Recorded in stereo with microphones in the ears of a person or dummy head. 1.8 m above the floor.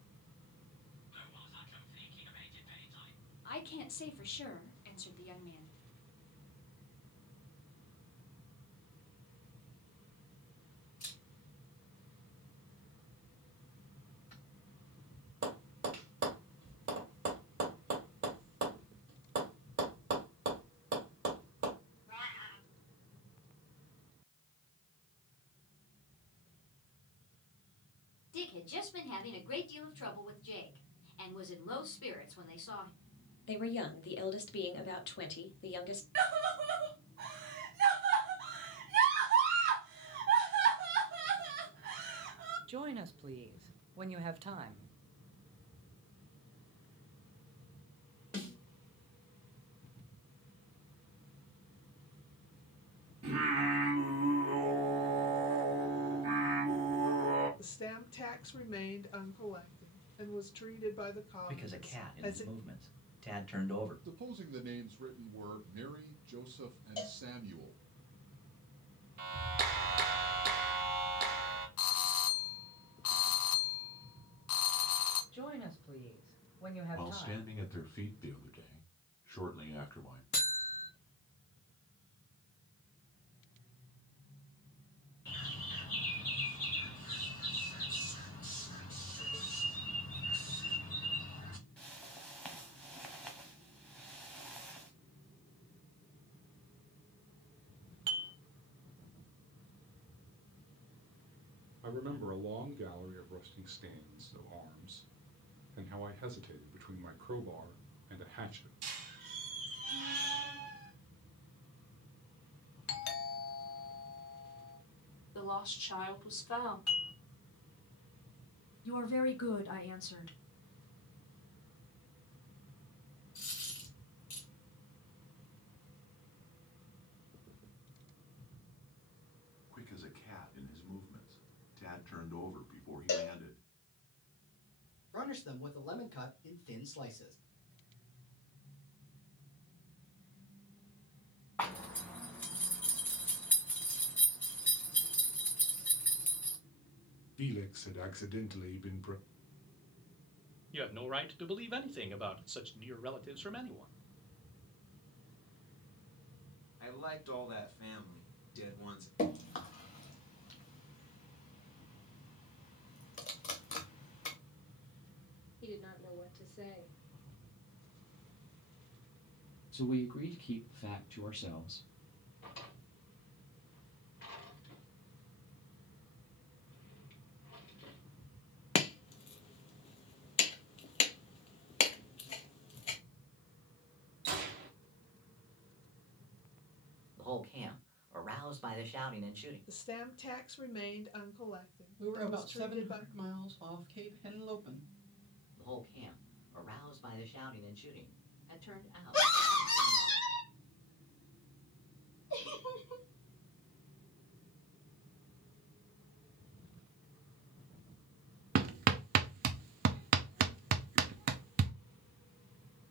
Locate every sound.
1.1 s whispering: 25° left (ahead or behind), 2.0 m
3.5 s a woman speaking: 45° left (ahead or behind), 1.2 m
11.0 s a camera shutter: 30° left (ahead or behind), 1.8 m
15.4 s tapping: 30° right (ahead or behind), 1.6 m
22.1 s a cat meowing: 20° left (ahead or behind), 1.1 m
28.3 s a woman speaking: 70° left (ahead or behind), 1.6 m
33.5 s a woman speaking: 50° left (ahead or behind), 1.1 m
36.1 s a scream: 50° right (ahead or behind), 0.8 m
42.7 s a man speaking: 35° right (ahead or behind), 0.5 m
48.3 s a snare drum: 5° left (ahead or behind), 1.8 m
53.2 s singing: 30° right (ahead or behind), 1.4 m
57.6 s a woman speaking: 25° left (ahead or behind), 0.7 m
61.4 s a man speaking: 5° right (ahead or behind), 1.7 m
64.0 s a man speaking: 60° right (ahead or behind), 0.6 m
67.0 s a cowbell: 20° left (ahead or behind), 0.9 m
69.2 s a clap: 50° right (ahead or behind), 1.2 m
71.8 s a doorbell: 70° left (ahead or behind), 0.7 m
75.3 s a man speaking: 15° left (ahead or behind), 1.1 m
76.9 s a man speaking: 10° left (ahead or behind), 0.8 m
80.3 s a buzzer: 25° left (ahead or behind), 0.7 m
85.2 s a bird: 15° left (ahead or behind), 1.0 m
91.8 s a whoosh: centre (ahead or behind), 1.0 m
98.1 s dishes clattering: 30° right (ahead or behind), 1.2 m
101.8 s a man speaking: 40° right (ahead or behind), 0.9 m
108.8 s a squeak: 35° right (ahead or behind), 0.8 m
112.9 s a doorbell: 50° left (ahead or behind), 1.0 m
115.3 s a woman speaking: 70° left (ahead or behind), 2.0 m
116.9 s dishes clattering: 65° left (ahead or behind), 2 m
118.8 s a woman speaking: 70° left (ahead or behind), 1.2 m
123.3 s a dropped coin: 50° left (ahead or behind), 2.5 m
129.7 s a man speaking: 60° left (ahead or behind), 2.0 m
133.1 s a cowbell: 50° left (ahead or behind), 0.7 m
135.1 s a man speaking: 80° left, 1.9 m
141.6 s a zipper: 5° left (ahead or behind), 0.9 m
147.4 s a man speaking: 65° left (ahead or behind), 1.0 m
150.7 s a man speaking: 5° right (ahead or behind), 0.9 m
156.8 s a man speaking: 70° left (ahead or behind), 1.7 m
159.2 s dripping: 35° left (ahead or behind), 0.6 m
165.6 s a woman speaking: 45° left (ahead or behind), 1.6 m
169.7 s a man speaking: 30° left (ahead or behind), 0.8 m
172.4 s a drawer: 45° left (ahead or behind), 1.9 m
178.8 s chopping: 25° left (ahead or behind), 0.6 m
184.2 s a gunshot: 35° right (ahead or behind), 0.8 m
187.2 s a man speaking: 15° right (ahead or behind), 1.5 m
189.7 s a woman speaking: 20° left (ahead or behind), 0.9 m
192.0 s a man speaking: 35° right (ahead or behind), 1.4 m
195.6 s a man speaking: 85° left, 1.6 m
199.1 s a scream: 85° left, 2 m
202.3 s a giggle: 55° left (ahead or behind), 1.9 m
208.6 s hammering: 45° right (ahead or behind), 0.5 m